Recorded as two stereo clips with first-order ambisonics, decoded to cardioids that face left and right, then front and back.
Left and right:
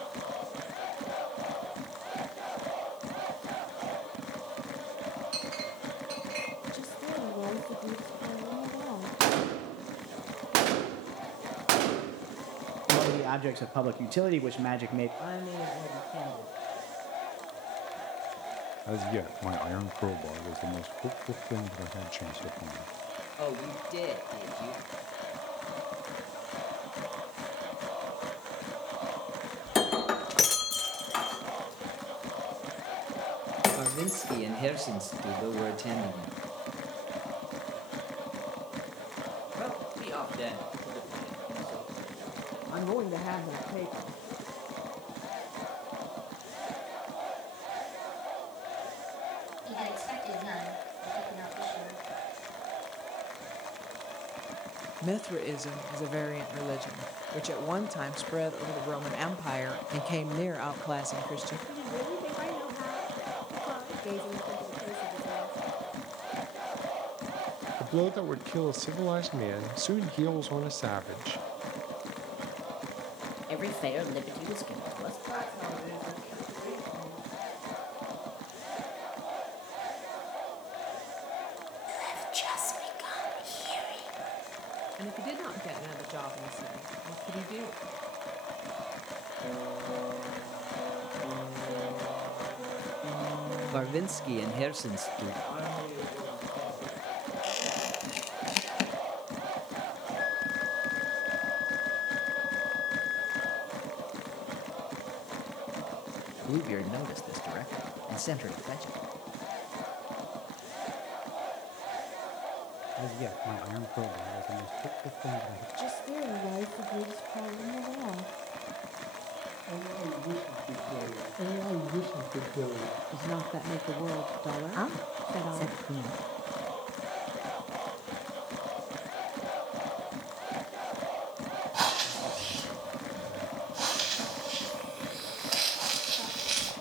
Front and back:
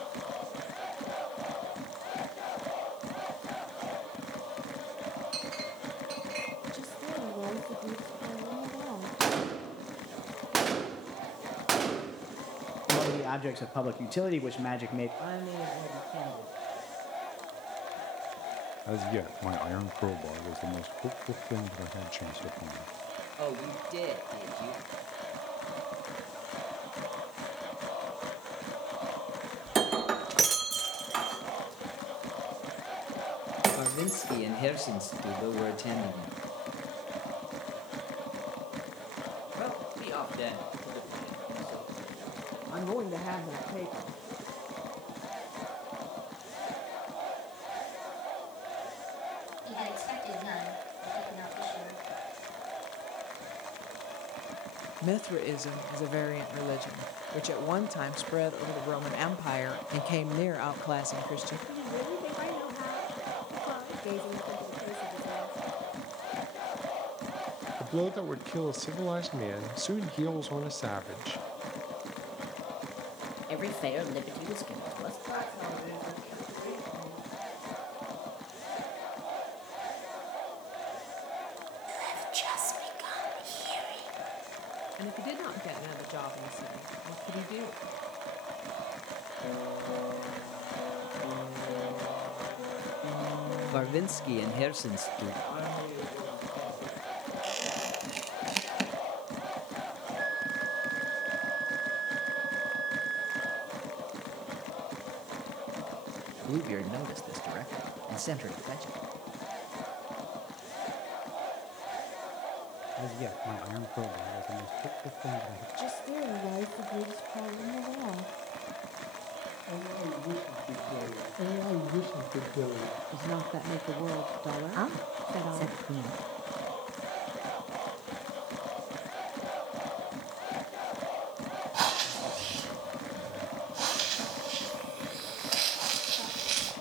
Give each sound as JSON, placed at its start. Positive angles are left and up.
{"t": 5.3, "sound": "a clink", "azimuth_deg": -125, "distance_m": 6.5}
{"t": 6.7, "sound": "a woman speaking", "azimuth_deg": 110, "distance_m": 2.5}
{"t": 9.2, "sound": "a gunshot", "azimuth_deg": -110, "distance_m": 1.2}
{"t": 12.9, "sound": "a man speaking", "azimuth_deg": -80, "distance_m": 1.0}
{"t": 15.2, "sound": "a woman speaking", "azimuth_deg": 145, "distance_m": 1.8}
{"t": 18.9, "sound": "a man speaking", "azimuth_deg": 40, "distance_m": 0.5}
{"t": 23.4, "sound": "a man speaking", "azimuth_deg": 140, "distance_m": 2.0}
{"t": 29.7, "sound": "breaking glass", "azimuth_deg": 140, "distance_m": 1.5}
{"t": 33.8, "sound": "a man speaking", "azimuth_deg": -30, "distance_m": 2.5}
{"t": 39.6, "sound": "a man speaking", "azimuth_deg": -5, "distance_m": 3.0}
{"t": 42.7, "sound": "a woman speaking", "azimuth_deg": 75, "distance_m": 1.2}
{"t": 49.6, "sound": "a woman speaking", "azimuth_deg": 20, "distance_m": 9.5}
{"t": 55.0, "sound": "a woman speaking", "azimuth_deg": 5, "distance_m": 0.7}
{"t": 61.7, "sound": "a woman speaking", "azimuth_deg": 15, "distance_m": 1.6}
{"t": 67.8, "sound": "a man speaking", "azimuth_deg": -100, "distance_m": 0.7}
{"t": 73.5, "sound": "a man speaking", "azimuth_deg": 45, "distance_m": 2.0}
{"t": 75.3, "sound": "a woman speaking", "azimuth_deg": 0, "distance_m": 7.5}
{"t": 81.9, "sound": "whispering", "azimuth_deg": 155, "distance_m": 2.0}
{"t": 85.0, "sound": "a woman speaking", "azimuth_deg": -5, "distance_m": 1.9}
{"t": 89.4, "sound": "a piano", "azimuth_deg": 0, "distance_m": 2.5}
{"t": 93.7, "sound": "a man speaking", "azimuth_deg": -20, "distance_m": 0.6}
{"t": 95.5, "sound": "a woman speaking", "azimuth_deg": 0, "distance_m": 6.0}
{"t": 97.4, "sound": "a squeak", "azimuth_deg": 110, "distance_m": 1.3}
{"t": 100.2, "sound": "a flute", "azimuth_deg": 120, "distance_m": 0.6}
{"t": 106.4, "sound": "a man speaking", "azimuth_deg": 125, "distance_m": 1.2}
{"t": 113.0, "sound": "a man speaking", "azimuth_deg": 50, "distance_m": 0.7}
{"t": 115.8, "sound": "a woman speaking", "azimuth_deg": 30, "distance_m": 1.9}
{"t": 119.7, "sound": "a man speaking", "azimuth_deg": -30, "distance_m": 3.5}
{"t": 121.4, "sound": "a man speaking", "azimuth_deg": 0, "distance_m": 2.0}
{"t": 123.1, "sound": "a woman speaking", "azimuth_deg": -160, "distance_m": 1.0}
{"t": 124.8, "sound": "a woman speaking", "azimuth_deg": 175, "distance_m": 0.8}
{"t": 131.7, "sound": "breathing", "azimuth_deg": -145, "distance_m": 3.0}